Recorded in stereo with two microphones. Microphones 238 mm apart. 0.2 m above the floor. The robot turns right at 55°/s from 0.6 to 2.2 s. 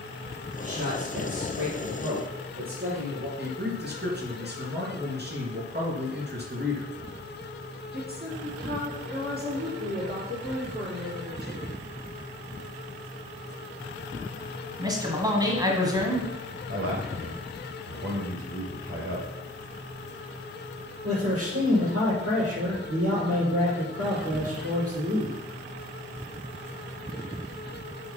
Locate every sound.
0.6 s a man speaking: 155° right, 4 m; by 3.3 s 65° right, 4 m
3.4 s a man speaking: 45° right (ahead or behind), 3 m
7.9 s a woman speaking: 40° right (ahead or behind), 4 m
14.8 s a man speaking: 15° right (ahead or behind), 1.5 m
16.7 s a man speaking: 60° right (ahead or behind), 4.5 m
21.0 s a man speaking: 70° right (ahead or behind), 5.5 m